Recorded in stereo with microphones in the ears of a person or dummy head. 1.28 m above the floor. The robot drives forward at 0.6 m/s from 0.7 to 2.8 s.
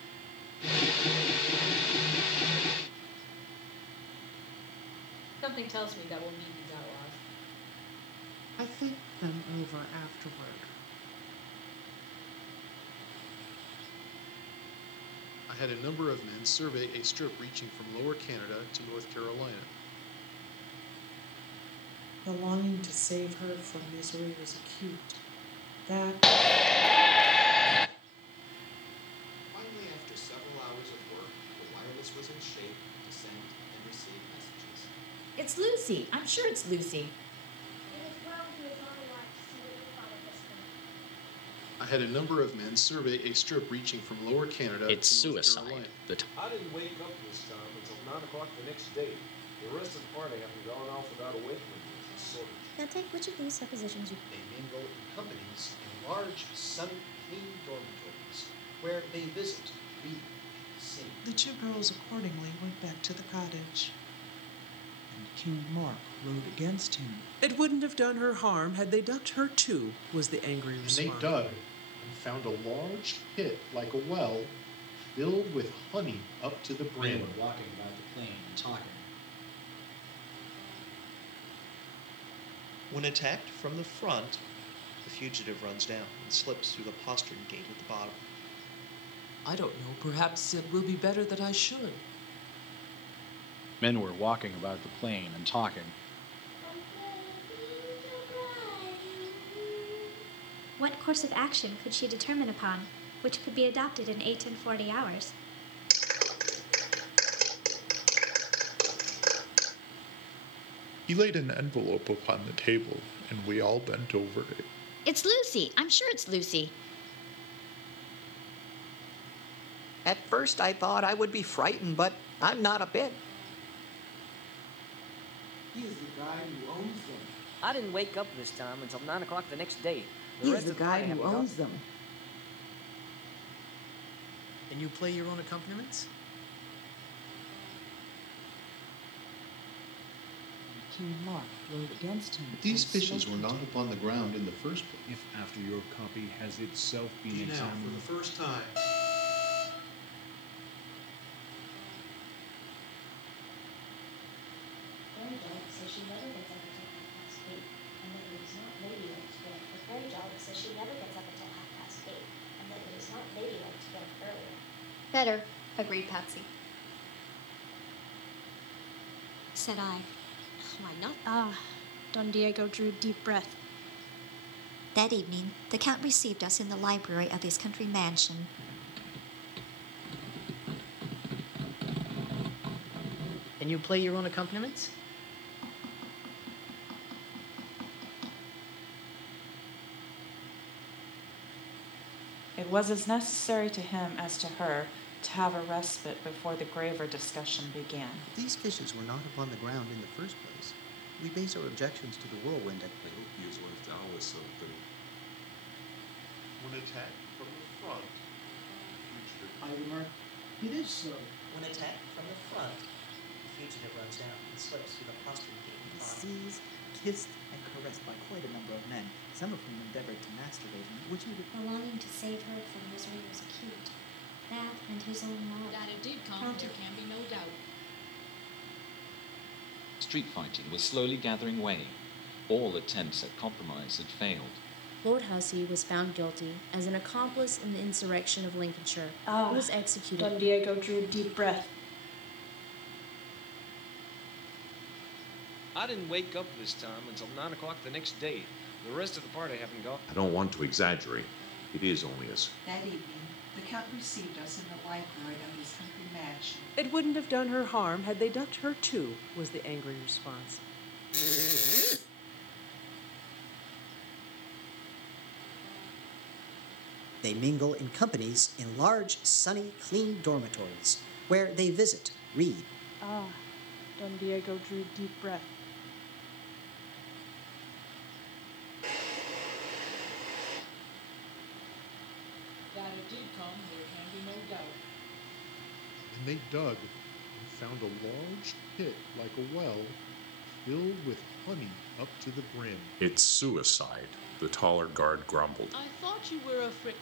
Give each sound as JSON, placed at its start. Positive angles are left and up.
{"t": 5.4, "sound": "a woman speaking", "side_deg": 25, "distance_m": 4.0}
{"t": 8.6, "sound": "a woman speaking", "side_deg": -75, "distance_m": 1.0}
{"t": 15.5, "sound": "a man speaking", "side_deg": 80, "distance_m": 1.0}
{"t": 22.2, "sound": "a woman speaking", "side_deg": -45, "distance_m": 2.5}
{"t": 26.2, "sound": "a shout", "side_deg": 0, "distance_m": 0.7}
{"t": 29.5, "sound": "a man speaking", "side_deg": 60, "distance_m": 5.0}
{"t": 35.4, "sound": "a woman speaking", "side_deg": -40, "distance_m": 1.7}
{"t": 37.9, "sound": "a woman speaking", "side_deg": -15, "distance_m": 8.0}
{"t": 41.8, "sound": "a man speaking", "side_deg": 75, "distance_m": 1.6}
{"t": 44.9, "sound": "a man speaking", "side_deg": 50, "distance_m": 0.7}
{"t": 46.4, "sound": "a man speaking", "side_deg": 20, "distance_m": 5.0}
{"t": 52.8, "sound": "a woman speaking", "side_deg": -45, "distance_m": 1.0}
{"t": 54.3, "sound": "a man speaking", "side_deg": -5, "distance_m": 6.0}
{"t": 61.2, "sound": "a woman speaking", "side_deg": 70, "distance_m": 1.4}
{"t": 65.1, "sound": "a woman speaking", "side_deg": -60, "distance_m": 1.1}
{"t": 67.4, "sound": "a woman speaking", "side_deg": -65, "distance_m": 0.8}
{"t": 70.8, "sound": "a man speaking", "side_deg": 0, "distance_m": 2.5}
{"t": 77.0, "sound": "a man speaking", "side_deg": -65, "distance_m": 4.0}
{"t": 82.9, "sound": "a man speaking", "side_deg": -45, "distance_m": 1.3}
{"t": 89.5, "sound": "a woman speaking", "side_deg": 85, "distance_m": 1.4}
{"t": 93.8, "sound": "a man speaking", "side_deg": 5, "distance_m": 0.8}
{"t": 96.6, "sound": "singing", "side_deg": 25, "distance_m": 3.5}
{"t": 100.8, "sound": "a woman speaking", "side_deg": -70, "distance_m": 0.9}
{"t": 105.9, "sound": "a clap", "side_deg": -45, "distance_m": 3.5}
{"t": 111.1, "sound": "a man speaking", "side_deg": -50, "distance_m": 0.8}
{"t": 115.1, "sound": "a woman speaking", "side_deg": 35, "distance_m": 0.7}
{"t": 120.0, "sound": "a man speaking", "side_deg": 15, "distance_m": 0.7}
{"t": 125.7, "sound": "a woman speaking", "side_deg": -25, "distance_m": 3.0}
{"t": 127.6, "sound": "a man speaking", "side_deg": -5, "distance_m": 0.8}
{"t": 130.4, "sound": "a woman speaking", "side_deg": 70, "distance_m": 0.9}
{"t": 134.7, "sound": "a man speaking", "side_deg": 55, "distance_m": 1.0}
{"t": 140.7, "sound": "a woman speaking", "side_deg": -25, "distance_m": 1.3}
{"t": 142.5, "sound": "a man speaking", "side_deg": -50, "distance_m": 2.0}
{"t": 145.1, "sound": "a man speaking", "side_deg": -50, "distance_m": 0.7}
{"t": 147.3, "sound": "a man speaking", "side_deg": 70, "distance_m": 4.5}
{"t": 148.8, "sound": "an alarm", "side_deg": 45, "distance_m": 4.5}
{"t": 155.1, "sound": "a woman speaking", "side_deg": 45, "distance_m": 5.5}
{"t": 159.9, "sound": "a woman speaking", "side_deg": 35, "distance_m": 8.5}
{"t": 165.1, "sound": "a woman speaking", "side_deg": 20, "distance_m": 1.5}
{"t": 169.5, "sound": "a woman speaking", "side_deg": 90, "distance_m": 1.4}
{"t": 171.2, "sound": "a woman speaking", "side_deg": -75, "distance_m": 0.8}
{"t": 174.9, "sound": "a woman speaking", "side_deg": -85, "distance_m": 0.6}
{"t": 178.6, "sound": "cutlery clinking", "side_deg": -25, "distance_m": 0.6}
{"t": 183.6, "sound": "a man speaking", "side_deg": 10, "distance_m": 1.1}
{"t": 185.6, "sound": "tapping", "side_deg": -75, "distance_m": 4.0}
{"t": 192.6, "sound": "a woman speaking", "side_deg": 10, "distance_m": 1.9}
{"t": 198.3, "sound": "a man speaking", "side_deg": -60, "distance_m": 0.9}
{"t": 203.0, "sound": "a man speaking", "side_deg": 75, "distance_m": 1.6}
{"t": 206.6, "sound": "a man speaking", "side_deg": -15, "distance_m": 3.0}
{"t": 209.6, "sound": "a man speaking", "side_deg": -5, "distance_m": 9.0}
{"t": 211.5, "sound": "a man speaking", "side_deg": -60, "distance_m": 3.0}
{"t": 215.8, "sound": "a man speaking", "side_deg": 50, "distance_m": 1.4}
{"t": 221.5, "sound": "a woman speaking", "side_deg": -45, "distance_m": 3.0}
{"t": 225.7, "sound": "a woman speaking", "side_deg": 65, "distance_m": 2.5}
{"t": 230.0, "sound": "a man speaking", "side_deg": 25, "distance_m": 1.2}
{"t": 235.0, "sound": "a woman speaking", "side_deg": -60, "distance_m": 1.0}
{"t": 239.3, "sound": "a woman speaking", "side_deg": 15, "distance_m": 3.0}
{"t": 245.8, "sound": "a man speaking", "side_deg": 0, "distance_m": 1.2}
{"t": 250.1, "sound": "a man speaking", "side_deg": 15, "distance_m": 0.7}
{"t": 252.7, "sound": "a woman speaking", "side_deg": 0, "distance_m": 9.5}
{"t": 256.8, "sound": "a woman speaking", "side_deg": 15, "distance_m": 0.7}
{"t": 261.1, "sound": "a zipper", "side_deg": 5, "distance_m": 0.6}
{"t": 267.2, "sound": "a man speaking", "side_deg": -50, "distance_m": 0.8}
{"t": 273.0, "sound": "a woman speaking", "side_deg": 20, "distance_m": 0.7}
{"t": 278.8, "sound": "a drawer", "side_deg": -35, "distance_m": 2.5}
{"t": 282.7, "sound": "a woman speaking", "side_deg": -25, "distance_m": 8.0}
{"t": 286.1, "sound": "a man speaking", "side_deg": 80, "distance_m": 0.7}
{"t": 293.0, "sound": "a man speaking", "side_deg": -65, "distance_m": 0.9}
{"t": 295.7, "sound": "a woman speaking", "side_deg": 40, "distance_m": 1.1}